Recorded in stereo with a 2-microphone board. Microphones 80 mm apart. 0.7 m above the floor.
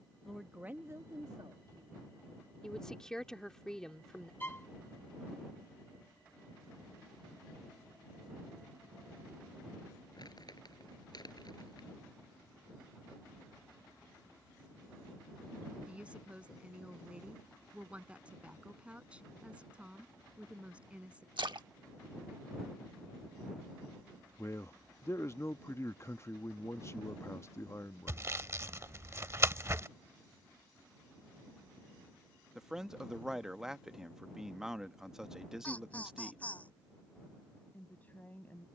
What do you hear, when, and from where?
0.2 s a woman speaking: 5° left (ahead or behind); by 2.5 s 60° right (ahead or behind)
2.6 s a woman speaking: 5° left (ahead or behind)
4.4 s a violin: 25° left (ahead or behind)
10.2 s crumpling: 60° left (ahead or behind)
15.9 s a woman speaking: 15° right (ahead or behind)
21.4 s a splash: 70° right (ahead or behind)
24.4 s a man speaking: 35° left (ahead or behind)
28.1 s sawing: 35° right (ahead or behind)
32.5 s a man speaking: 5° right (ahead or behind)
35.6 s laughter: 20° left (ahead or behind)
37.7 s a woman speaking: 20° left (ahead or behind)